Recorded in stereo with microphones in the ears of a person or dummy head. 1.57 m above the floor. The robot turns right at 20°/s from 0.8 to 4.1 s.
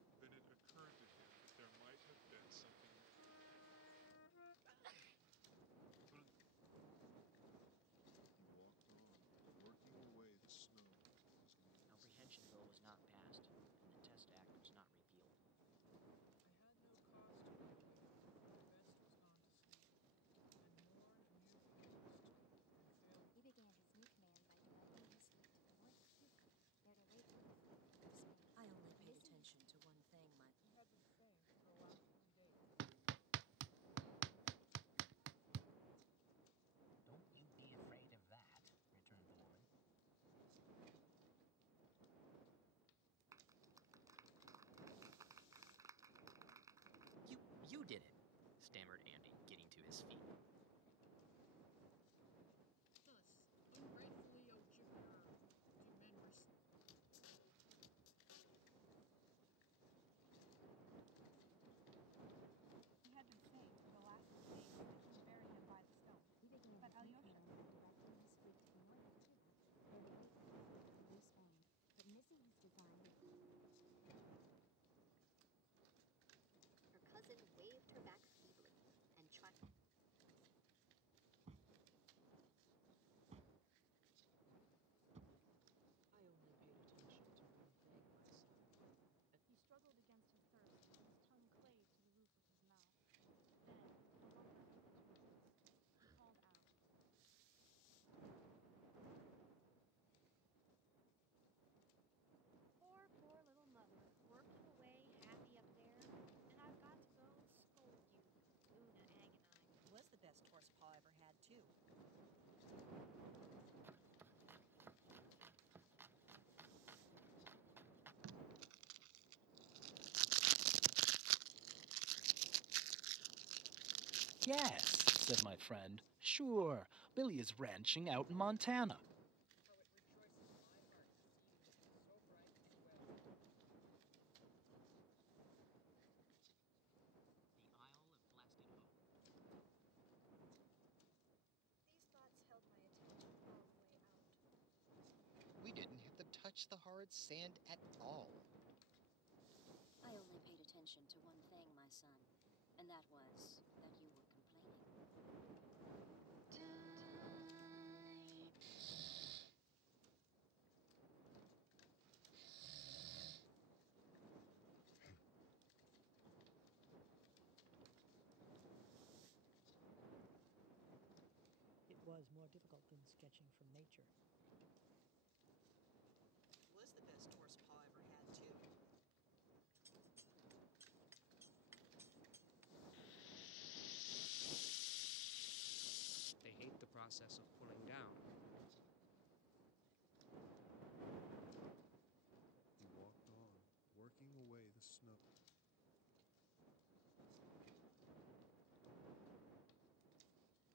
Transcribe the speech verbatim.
then it occurred to him that there might have been something. He walked on, working away the snow. The comprehension bill was not passed, and the Test Act was not repealed. I had no cause to worry. The rest was gone to sleep, and more amused and failed. He began his new command by directing his fleet to the north of Cuba, near the lake of Spain. I only paid attention to one thing, my... He had been famed for a while three days. Don't you be afraid of that, returned the woman. You, you did it, stammered Andy, getting to his feet. Thus, ungratefully, O Jupiter, do men receive. He had been famed for the last few days to bury him by the stone. But Alyosha directed his fleet to the north of Cuba, where the lake of New Spain, but missing his design. Her cousin waved her back feebly and tried. I only paid attention to one thing, my son. He struggled against his thirst, and his tongue clave to the roof of his mouth. Then, the hunger took his wings. He called out. Poor, poor little mother, working away happy up there, and I've got to go and scold you, Una agonized. It was the best horse Pa ever had, too. Yes, said my friend. Sure, Billy is ranching out in Montana. How it rejoices my heart to see you so bright and well. The Isle of Blasted Hope. These thoughts held my attention all the way out. We didn't have to touch the hard sand at all. I only paid attention to one thing, my son. And that was that you were complaining. Time. It was more difficult than sketching from nature. It was the best horse Pa ever had, too. They hate the process of pulling down. He walked on, working away the snow.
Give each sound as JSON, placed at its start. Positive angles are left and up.
{"t": 0.2, "sound": "a man speaking", "azimuth_deg": -90}
{"t": 3.1, "sound": "a flute", "side_deg": 80}
{"t": 4.7, "sound": "a sneeze", "side_deg": -55}
{"t": 6.1, "sound": "a bicycle bell", "side_deg": 0}
{"t": 8.4, "sound": "a man speaking", "side_deg": 70}
{"t": 11.9, "sound": "a man speaking", "side_deg": -10}
{"t": 16.4, "sound": "a woman speaking", "side_deg": 70}
{"t": 23.4, "sound": "a woman speaking", "side_deg": 50}
{"t": 28.6, "sound": "a woman speaking", "side_deg": -70}
{"t": 30.6, "sound": "a woman speaking", "side_deg": 30}
{"t": 32.8, "sound": "hammering", "side_deg": -60}
{"t": 37.1, "sound": "a man speaking", "side_deg": 15}
{"t": 43.3, "sound": "a clap", "side_deg": -15}
{"t": 47.3, "sound": "a man speaking", "side_deg": -65}
{"t": 53.1, "sound": "a woman speaking", "side_deg": 45}
{"t": 56.9, "sound": "a man speaking", "side_deg": 75}
{"t": 63.0, "sound": "a woman speaking", "side_deg": -35}
{"t": 66.4, "sound": "a woman speaking", "side_deg": 60}
{"t": 73.2, "sound": "a ringtone", "side_deg": -15}
{"t": 76.9, "sound": "a woman speaking", "side_deg": -15}
{"t": 79.6, "sound": "a thud", "side_deg": -30}
{"t": 86.1, "sound": "a woman speaking", "side_deg": -50}
{"t": 89.5, "sound": "a woman speaking", "side_deg": -65}
{"t": 95.9, "sound": "breathing", "side_deg": -25}
{"t": 102.8, "sound": "a woman speaking", "side_deg": -15}
{"t": 109.8, "sound": "a man speaking", "side_deg": -30}
{"t": 113.8, "sound": "chopping", "side_deg": -10}
{"t": 118.2, "sound": "tape being pulled", "side_deg": -75}
{"t": 124.5, "sound": "a man speaking", "side_deg": -10}
{"t": 129.7, "sound": "a woman speaking", "side_deg": 50}
{"t": 137.6, "sound": "a man speaking", "side_deg": 0}
{"t": 141.9, "sound": "a woman speaking", "side_deg": -55}
{"t": 145.6, "sound": "a man speaking", "side_deg": -30}
{"t": 150.0, "sound": "a woman speaking", "side_deg": 25}
{"t": 156.5, "sound": "singing", "side_deg": -20}
{"t": 158.6, "sound": "snoring", "side_deg": -60}
{"t": 164.9, "sound": "breathing", "side_deg": 55}
{"t": 171.9, "sound": "a man speaking", "side_deg": -40}
{"t": 176.6, "sound": "a man speaking", "side_deg": -85}
{"t": 179.8, "sound": "scissors", "side_deg": -10}
{"t": 182.9, "sound": "frying", "side_deg": 70}
{"t": 186.4, "sound": "a man speaking", "side_deg": 70}
{"t": 192.8, "sound": "a man speaking", "side_deg": 45}